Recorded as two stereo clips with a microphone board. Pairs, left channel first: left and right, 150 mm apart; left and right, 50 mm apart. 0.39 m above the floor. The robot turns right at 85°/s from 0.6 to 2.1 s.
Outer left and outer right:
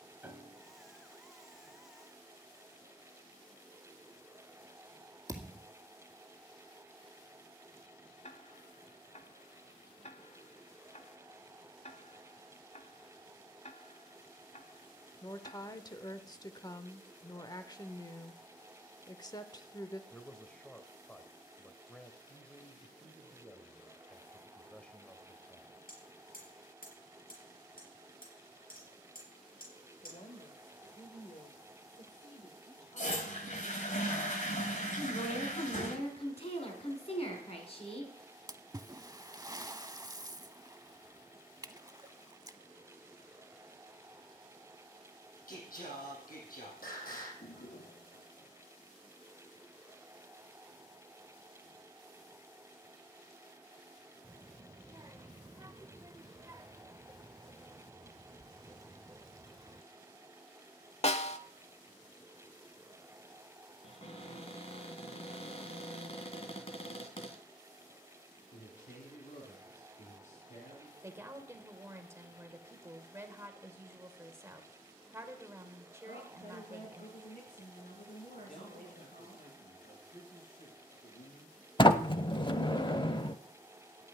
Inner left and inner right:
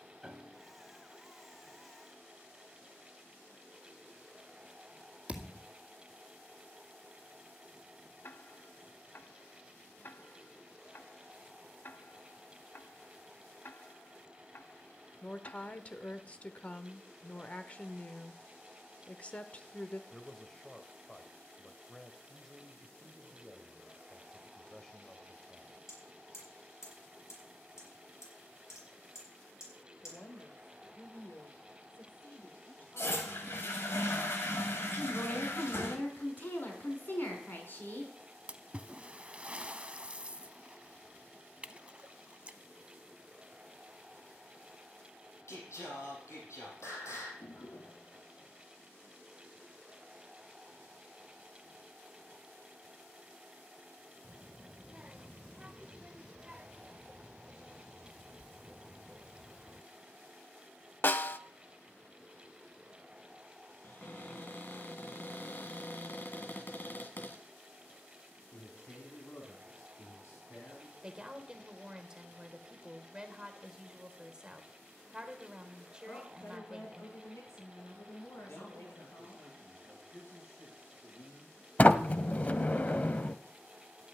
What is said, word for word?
Nor tied to earths to come, nor action new, except through the... There was a sharp fight, but Grant easily defeated the enemy and took possession of the town. The wonder, the rule, succeeded. Come lawyer, come lawyer, come tailor, come singer, cried she. Good job, good job. They galloped into Warrenton, where the people, red hot as usual for the South, crowded around them, cheering and laughing and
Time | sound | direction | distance
0.2 | a piano | 15° right (ahead or behind) | 1.0 m
5.3 | a thud | 20° right (ahead or behind) | 2 m
8.2 | ticking | 45° left (ahead or behind) | 0.5 m
15.2 | a woman speaking | 25° left (ahead or behind) | 0.8 m
20.1 | a man speaking | 10° left (ahead or behind) | 1.4 m
25.9 | hammering | 85° left | 5 m
30.0 | a woman speaking | 45° left (ahead or behind) | 1.5 m
33.0 | a toilet flushing | 60° left (ahead or behind) | 2.5 m
35.0 | a woman speaking | 45° left (ahead or behind) | 4.5 m
38.5 | a splash | 25° right (ahead or behind) | 0.6 m
45.5 | singing | 75° left (ahead or behind) | 4.5 m
47.4 | a drawer | 90° left | 6.5 m
54.2 | a child speaking | 25° right (ahead or behind) | 0.6 m
61.0 | a snare drum | 45° left (ahead or behind) | 0.7 m
63.8 | a cupboard door | 45° left (ahead or behind) | 1.8 m
68.5 | a man speaking | 60° left (ahead or behind) | 3 m
71.0 | a woman speaking | 20° right (ahead or behind) | 1.6 m
76.1 | a woman speaking | 75° left (ahead or behind) | 5.5 m
78.5 | a man speaking | 65° left (ahead or behind) | 5.5 m
81.8 | a sliding door | 35° left (ahead or behind) | 0.6 m